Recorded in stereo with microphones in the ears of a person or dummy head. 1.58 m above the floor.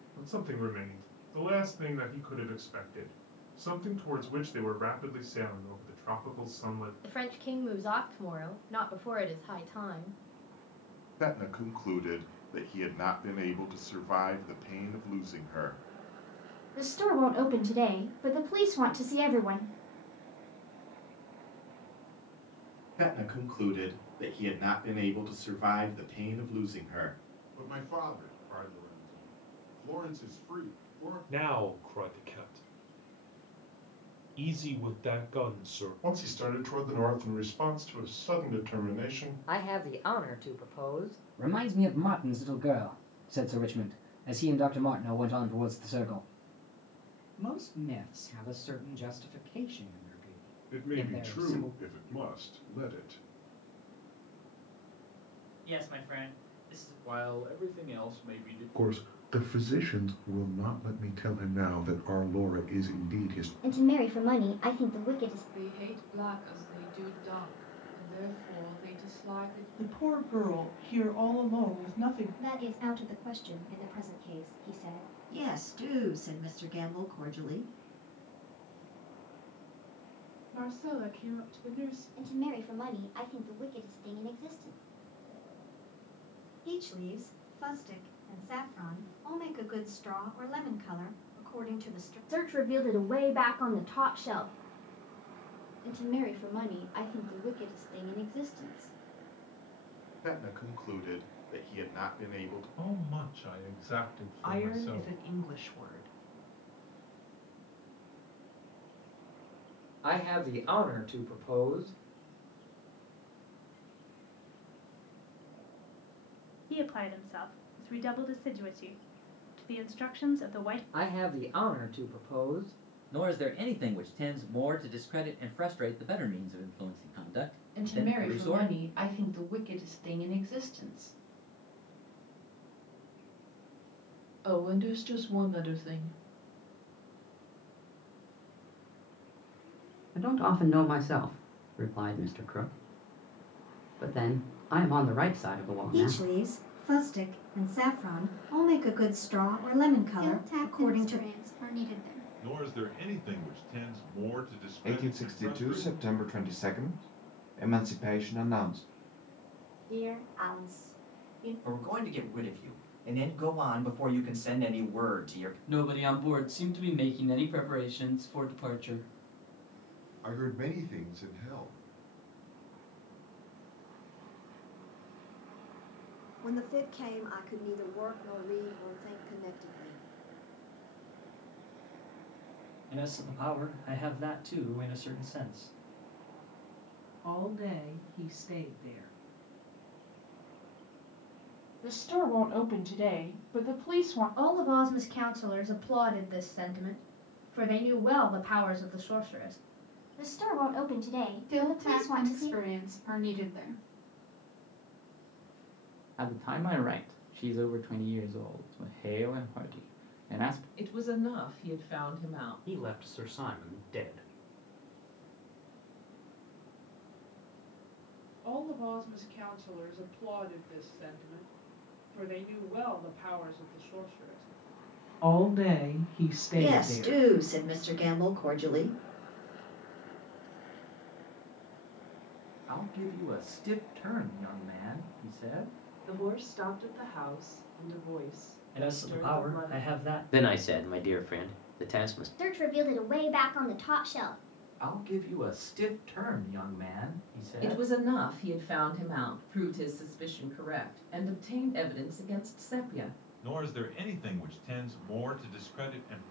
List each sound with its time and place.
0.2 s a man speaking: 75° right (ahead or behind), 1.3 m
7.0 s a woman speaking: 5° left (ahead or behind), 0.8 m
11.2 s a man speaking: 75° left (ahead or behind), 0.6 m
16.8 s a woman speaking: 15° right (ahead or behind), 0.7 m
23.0 s a man speaking: 55° right (ahead or behind), 1.8 m
27.6 s a man speaking: 75° right (ahead or behind), 1.6 m
31.3 s a man speaking: 35° right (ahead or behind), 0.6 m
36.0 s a man speaking: 45° right (ahead or behind), 1.9 m
39.5 s a man speaking: 15° left (ahead or behind), 0.5 m
41.4 s a man speaking: 65° right (ahead or behind), 0.9 m
47.4 s a man speaking: 20° left (ahead or behind), 0.8 m
50.7 s a man speaking: 70° left (ahead or behind), 0.8 m
55.6 s a man speaking: 80° right, 1.7 m
57.0 s a man speaking: 50° right (ahead or behind), 1.4 m
58.8 s a man speaking: 50° right (ahead or behind), 0.6 m
63.6 s a woman speaking: 40° left (ahead or behind), 0.8 m
65.5 s a woman speaking: 55° right (ahead or behind), 1.2 m
69.8 s a woman speaking: 30° left (ahead or behind), 1.2 m
72.4 s a woman speaking: 45° right (ahead or behind), 2 m
75.3 s a woman speaking: 85° right, 1.8 m
80.5 s a woman speaking: 85° right, 1.1 m
82.2 s a woman speaking: 25° right (ahead or behind), 1.2 m
86.7 s a woman speaking: 5° left (ahead or behind), 1.0 m
92.3 s a woman speaking: 5° left (ahead or behind), 0.6 m
95.8 s a woman speaking: 65° left (ahead or behind), 1.0 m
100.2 s a man speaking: 70° left (ahead or behind), 1.0 m
102.8 s a man speaking: 55° left (ahead or behind), 1.3 m
104.4 s a woman speaking: 55° left (ahead or behind), 1.3 m
110.0 s a man speaking: 50° right (ahead or behind), 1.7 m
116.7 s a woman speaking: 60° left (ahead or behind), 0.6 m
120.9 s a man speaking: 60° right (ahead or behind), 0.9 m
123.1 s a man speaking: 60° right (ahead or behind), 1.0 m
127.8 s a woman speaking: 50° right (ahead or behind), 1.9 m
134.4 s a woman speaking: 50° right (ahead or behind), 0.8 m
140.2 s a man speaking: 5° left (ahead or behind), 0.9 m
145.9 s a woman speaking: 85° right, 1.0 m
150.2 s a woman speaking: 70° right (ahead or behind), 0.8 m
152.4 s a man speaking: 45° right (ahead or behind), 0.7 m
154.8 s a man speaking: centre (ahead or behind), 1.2 m
159.9 s a woman speaking: 75° right (ahead or behind), 1.3 m
161.6 s a man speaking: 40° right (ahead or behind), 1.7 m
165.7 s a man speaking: 30° left (ahead or behind), 1.3 m
170.2 s a man speaking: 55° right (ahead or behind), 0.7 m
176.4 s a woman speaking: 60° left (ahead or behind), 0.6 m
182.9 s a man speaking: 45° right (ahead or behind), 1.3 m
187.2 s a woman speaking: 80° right, 1.7 m
191.8 s a woman speaking: 20° left (ahead or behind), 0.6 m
194.4 s a woman speaking: 80° right, 0.9 m
200.2 s a woman speaking: 15° left (ahead or behind), 0.8 m
201.5 s a woman speaking: 75° right (ahead or behind), 1.4 m
206.2 s a man speaking: 15° right (ahead or behind), 0.7 m
210.8 s a woman speaking: 50° left (ahead or behind), 1.4 m
212.7 s a man speaking: centre (ahead or behind), 0.6 m
218.4 s a woman speaking: 30° right (ahead or behind), 1.0 m
225.2 s a woman speaking: 10° left (ahead or behind), 0.8 m
226.6 s a woman speaking: 55° right (ahead or behind), 1.5 m
232.7 s a man speaking: 65° right (ahead or behind), 1.1 m
236.1 s a woman speaking: 70° right (ahead or behind), 1.4 m
238.7 s a man speaking: 45° right (ahead or behind), 1.9 m
240.3 s a man speaking: 75° left (ahead or behind), 0.7 m
242.4 s a woman speaking: 35° left (ahead or behind), 1.0 m
244.8 s a man speaking: 45° right (ahead or behind), 1.6 m
247.6 s a woman speaking: 20° right (ahead or behind), 1.3 m
253.4 s a man speaking: centre (ahead or behind), 1.1 m